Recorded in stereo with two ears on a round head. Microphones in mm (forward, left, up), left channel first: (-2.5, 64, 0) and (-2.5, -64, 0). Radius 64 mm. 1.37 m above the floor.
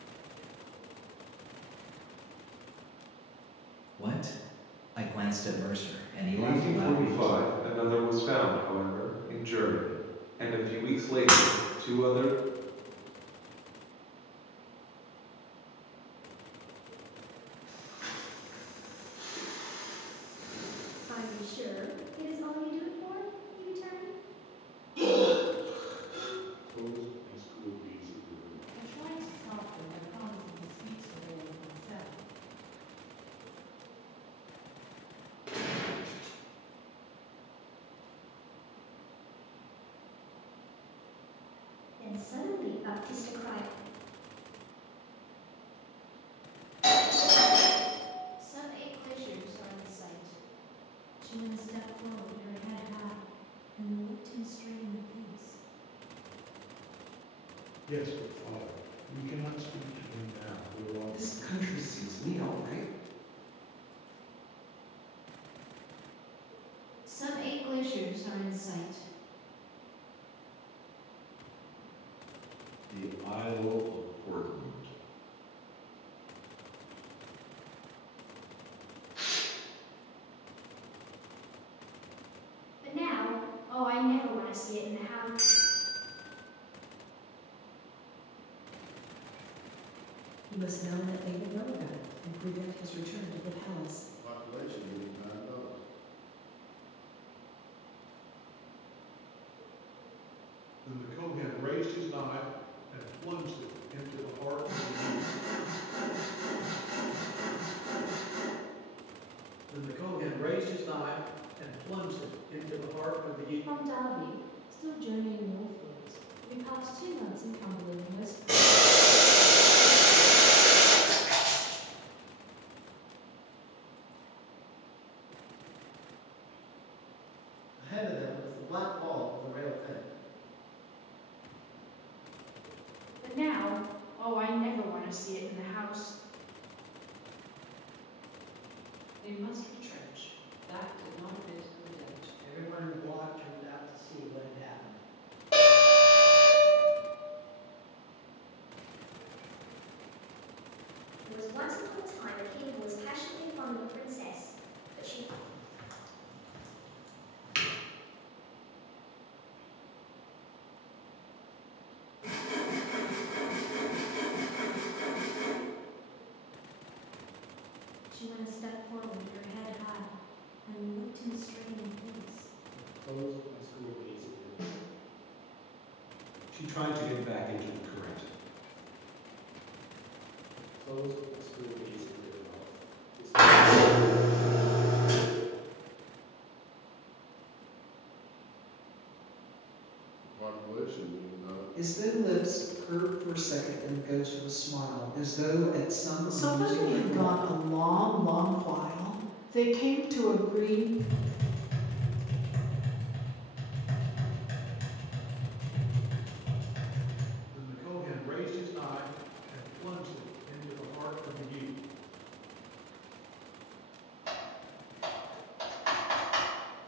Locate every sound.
4.0 s a man speaking: 25° left (ahead or behind), 1.0 m; by 7.3 s 85° right, 1.1 m
6.3 s a man speaking: 15° right (ahead or behind), 0.9 m
11.3 s breaking glass: 10° right (ahead or behind), 0.6 m
17.7 s breathing: 10° left (ahead or behind), 1.2 m
21.1 s a woman speaking: 60° right (ahead or behind), 1.0 m
25.0 s breathing: 40° right (ahead or behind), 0.9 m
26.4 s a man speaking: 70° right (ahead or behind), 1.3 m
28.7 s a woman speaking: 15° left (ahead or behind), 1.9 m
35.5 s a gunshot: 5° right (ahead or behind), 0.7 m
42.0 s a woman speaking: 60° right (ahead or behind), 0.9 m
46.8 s a doorbell: 45° left (ahead or behind), 0.9 m
48.4 s a woman speaking: 25° right (ahead or behind), 1.1 m
51.2 s a woman speaking: 65° right (ahead or behind), 0.9 m
57.9 s a man speaking: 25° left (ahead or behind), 0.8 m
61.1 s a woman speaking: 5° left (ahead or behind), 1.7 m
67.1 s a woman speaking: 35° right (ahead or behind), 0.9 m
72.9 s a man speaking: 50° left (ahead or behind), 1.1 m
79.2 s tearing paper: centre (ahead or behind), 0.6 m
82.8 s a woman speaking: 15° left (ahead or behind), 1.9 m
85.4 s a bell: 15° left (ahead or behind), 0.8 m
90.5 s a woman speaking: 15° left (ahead or behind), 2.0 m
94.1 s a man speaking: 50° right (ahead or behind), 0.6 m
100.8 s a man speaking: 45° right (ahead or behind), 0.8 m
104.7 s sawing: 35° right (ahead or behind), 0.6 m
109.7 s a man speaking: 30° right (ahead or behind), 1.0 m
113.7 s a woman speaking: 30° right (ahead or behind), 0.5 m
118.5 s boiling: 50° right (ahead or behind), 1.2 m
121.1 s a splash: 80° right, 0.9 m
127.8 s a man speaking: 80° left, 1.7 m
133.2 s a woman speaking: 15° left (ahead or behind), 1.7 m
139.2 s a woman speaking: 5° left (ahead or behind), 1.7 m
142.4 s a man speaking: 50° right (ahead or behind), 0.9 m
145.5 s an alarm: 35° left (ahead or behind), 1.1 m
151.2 s a man speaking: 50° right (ahead or behind), 1.2 m
155.3 s a crack: 65° right (ahead or behind), 0.7 m
162.2 s sawing: 50° left (ahead or behind), 1.4 m
168.1 s a woman speaking: 10° left (ahead or behind), 0.5 m
172.8 s a man speaking: 10° right (ahead or behind), 0.8 m
174.6 s a snare drum: 55° left (ahead or behind), 0.7 m
176.5 s a man speaking: 85° right, 1.0 m
180.6 s a man speaking: 70° left (ahead or behind), 1.4 m
183.3 s a drill: 20° right (ahead or behind), 1.3 m
190.2 s a man speaking: 40° right (ahead or behind), 0.5 m
191.8 s a woman speaking: 70° right (ahead or behind), 1.1 m
196.3 s a woman speaking: 25° left (ahead or behind), 0.6 m
201.0 s tapping: 60° left (ahead or behind), 0.8 m
207.5 s a man speaking: 50° left (ahead or behind), 1.3 m
214.3 s typing on a keyboard: 50° right (ahead or behind), 1.3 m